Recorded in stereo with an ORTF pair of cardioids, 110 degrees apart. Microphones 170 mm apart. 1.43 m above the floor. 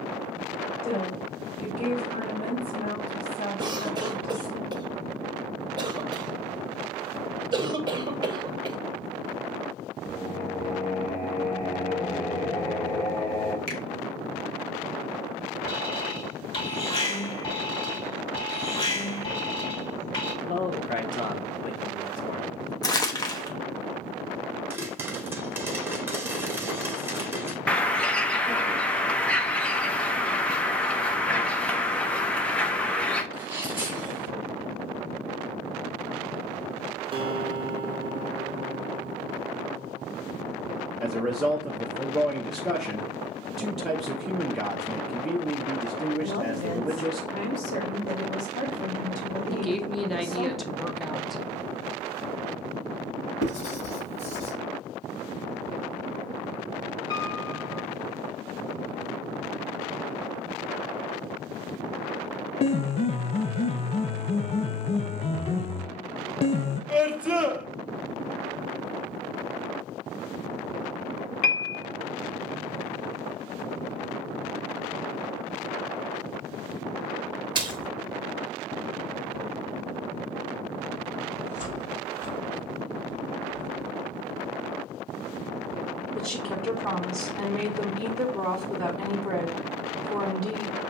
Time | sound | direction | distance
0.8 | a woman speaking | 35° left | 2 m
3.6 | a cough | 25° right | 1.1 m
10.1 | singing | 40° left | 1.7 m
13.7 | a finger snap | 60° left | 1.6 m
15.6 | an alarm | 35° left | 2 m
20.4 | a man speaking | 55° left | 1.0 m
22.8 | crumpling | 25° left | 1.1 m
24.7 | a pop | 15° right | 1.3 m
27.7 | a bird | 5° left | 0.7 m
33.3 | a sneeze | 10° right | 1.9 m
37.1 | a guitar | 30° right | 0.7 m
41.0 | a man speaking | straight ahead | 0.7 m
46.2 | a woman speaking | 55° left | 2 m
49.5 | a woman speaking | straight ahead | 0.9 m
53.4 | writing | 40° left | 2.5 m
57.1 | a piano | 25° left | 1.3 m
62.6 | a piano | 40° left | 0.6 m
66.9 | a scream | 5° right | 1.0 m
71.4 | a piano | 70° left | 1.1 m
77.5 | a splash | 30° right | 1.0 m
81.3 | a cupboard door | 50° left | 2.5 m
86.2 | a woman speaking | straight ahead | 1.8 m